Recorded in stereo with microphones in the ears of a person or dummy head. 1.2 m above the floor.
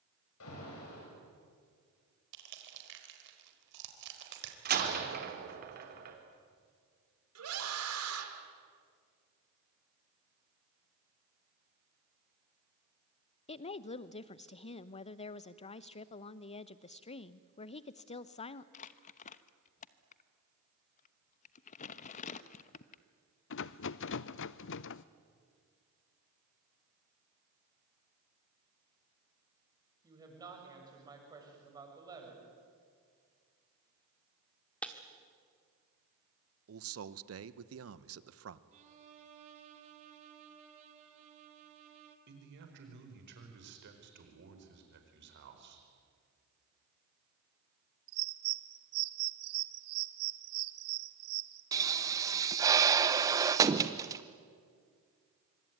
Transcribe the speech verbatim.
It made little difference to him whether there was a dry strip along the edge of the stream where he could still silent You have not answered my question about the letter. All Souls Day with the armies at the front. In the afternoon, he turned his steps towards his nephew's house.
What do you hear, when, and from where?
0.4 s an alarm: 80° left, 9.5 m
2.3 s crushing: 60° right (ahead or behind), 4 m
4.7 s a door slam: 55° right (ahead or behind), 2.5 m
7.3 s a scream: 85° right, 4.5 m
13.5 s a woman speaking: 30° left (ahead or behind), 0.8 m
18.7 s crumpling: 45° left (ahead or behind), 0.9 m
23.5 s a rattle: 60° left (ahead or behind), 0.7 m
30.0 s a woman speaking: 25° right (ahead or behind), 6 m
34.8 s breaking glass: 5° left (ahead or behind), 1.6 m
36.7 s a man speaking: 70° right (ahead or behind), 0.9 m
38.7 s a violin: 35° right (ahead or behind), 3.5 m
42.3 s a man speaking: 65° right (ahead or behind), 4.5 m
48.1 s a bird: 75° right (ahead or behind), 1.7 m
51.7 s a pop: 20° right (ahead or behind), 0.7 m